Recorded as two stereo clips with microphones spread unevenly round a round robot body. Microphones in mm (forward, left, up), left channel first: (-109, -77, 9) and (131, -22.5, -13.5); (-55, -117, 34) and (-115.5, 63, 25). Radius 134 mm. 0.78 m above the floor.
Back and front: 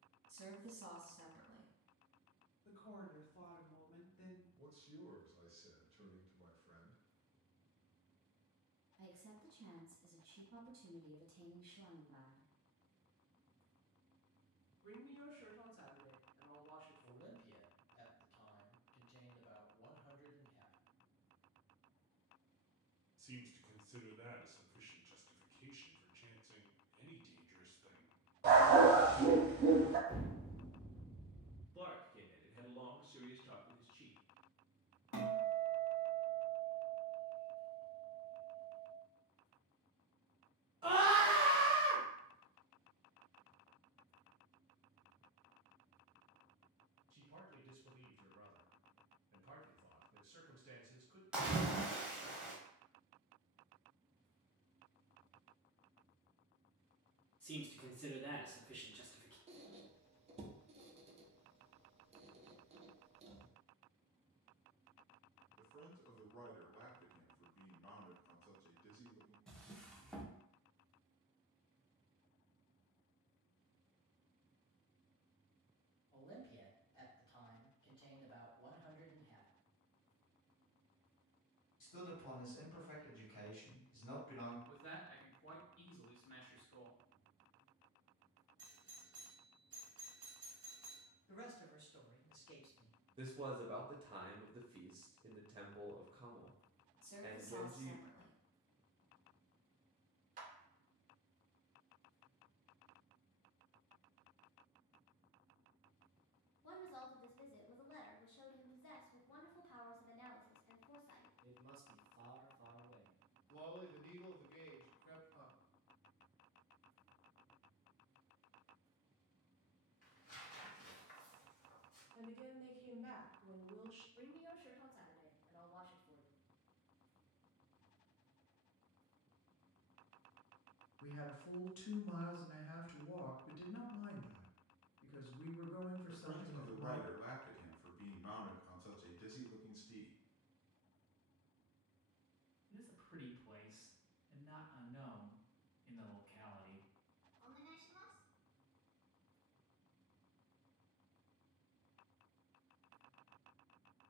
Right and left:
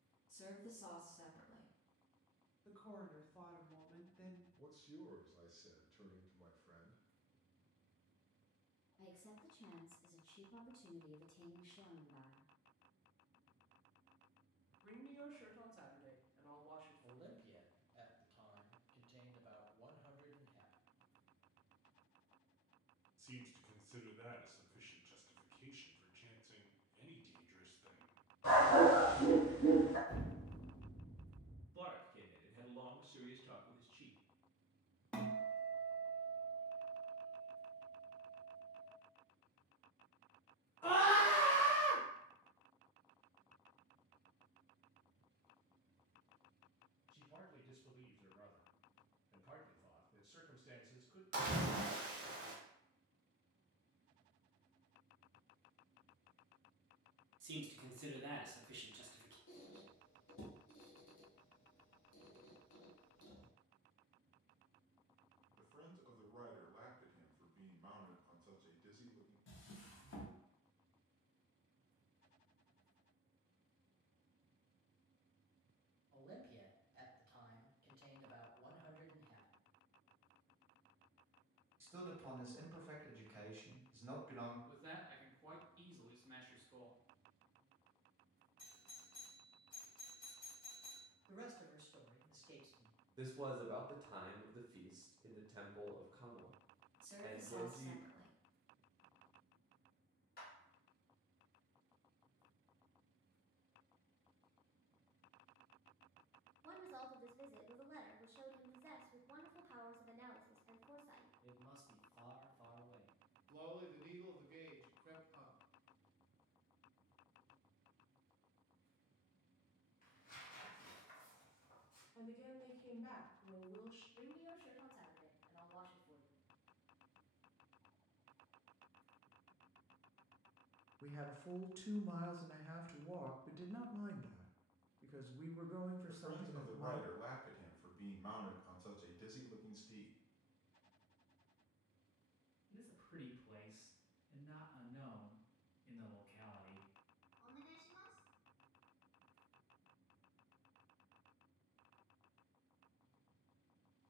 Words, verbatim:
Serve the sauce separately. The coroner thought a moment, then... What's yours? I said, turning to my friend. I accept the chance as a cheap opportunity of attaining Schlangenbauer. Bring me your shirt on Saturday, and I'll wash it. Olympia, at the time, contained about one hundred and half. Seems to consider that a sufficient justification for chancing any dangerous thing. Bart came in and had a long, serious talk with his chief. She partly disbelieved your brother, and partly thought that circumstances could... Seems to consider that a sufficient justification. The friends of the writer laughed at him for being mounted on such a dizzy-looking... Olympia, at the time, contained about one hundred and half. Stood upon his imperfect education, is not belonged... With that, I can quite easily smash your skull. The rest of her story escapes me. This was about the time of the feast in the temple of Kamo. Serve the sauce separately. One result of this visit was a letter which showed him possessed with wonderful powers of analysis and foresight. It must be far, far away. Slowly, the needle of the gauge crept up. And again they came back, when we'll bring me your shirt on Saturday, and I'll wash it for you. We had a full two miles and a half to walk, but did not mind that, because we were going for something... The friends of the writer laughed at him for being mounted on such a dizzy-looking steed. It is a pretty place, and not unknown in the locality.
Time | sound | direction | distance
0.3 | a woman speaking | 20° right | 1.4 m
2.6 | a woman speaking | 155° right | 0.7 m
4.6 | a man speaking | 25° left | 0.8 m
9.0 | a woman speaking | 25° right | 1.4 m
14.8 | a woman speaking | 170° right | 1.1 m
17.0 | a man speaking | 140° left | 0.7 m
23.2 | a man speaking | 60° left | 0.5 m
28.4 | a dog barking | 40° right | 1.1 m
30.1 | an explosion | 80° right | 1.2 m
31.7 | a man speaking | 95° left | 1.0 m
35.1 | a guitar | 155° right | 0.9 m
40.8 | a scream | 5° left | 0.8 m
47.1 | a man speaking | 25° left | 0.8 m
51.3 | a splash | 105° left | 0.6 m
57.4 | a man speaking | 105° left | 1.0 m
59.5 | a squeak | 50° right | 0.5 m
65.6 | a man speaking | 115° left | 1.0 m
69.5 | a drawer | 80° right | 0.5 m
76.1 | a man speaking | 120° left | 1.2 m
81.8 | a man speaking | 175° right | 1.6 m
84.7 | a man speaking | 165° left | 1.4 m
88.6 | a doorbell | 30° right | 1.7 m
91.3 | a man speaking | 170° left | 1.5 m
93.2 | a man speaking | 60° left | 0.5 m
97.0 | a woman speaking | 170° left | 1.5 m
100.4 | a clap | 35° right | 0.7 m
106.6 | a woman speaking | 175° right | 0.9 m
111.4 | a man speaking | 25° left | 0.8 m
113.5 | a man speaking | 135° left | 0.8 m
120.0 | tearing paper | 110° right | 1.0 m
122.2 | a woman speaking | 5° right | 0.8 m
124.2 | a woman speaking | 65° right | 1.4 m
131.0 | a woman speaking | straight behind | 0.6 m
136.1 | a man speaking | 140° right | 1.2 m
142.7 | a man speaking | 90° right | 1.5 m
147.4 | a woman speaking | 35° right | 0.8 m